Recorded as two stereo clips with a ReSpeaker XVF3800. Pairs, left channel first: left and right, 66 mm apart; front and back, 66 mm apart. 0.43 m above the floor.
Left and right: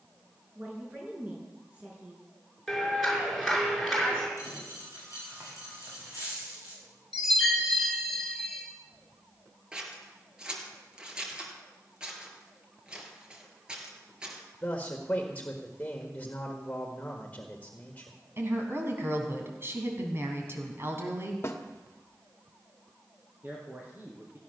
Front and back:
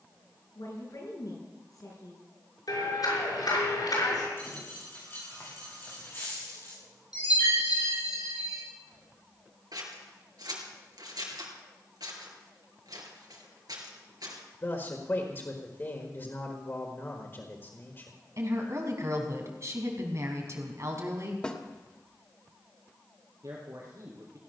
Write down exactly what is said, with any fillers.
What are you bringing me? Said he. Thus, acquaintance with the thing does not involve knowledge of its nature. In her early girlhood, she had been married to an elderly. Therefore, he would be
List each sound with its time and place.
0.6 s a woman speaking: 20° right, 5.5 m
2.7 s a clap: 5° right, 6 m
4.4 s a dropped coin: 55° right, 6.5 m
7.1 s a chime: 5° right, 6 m
9.7 s scissors: 170° right, 3 m
14.6 s a man speaking: 35° left, 1.5 m
18.4 s a woman speaking: 140° right, 3 m
21.4 s a snare drum: 70° left, 1.4 m
23.4 s a man speaking: 145° right, 3.5 m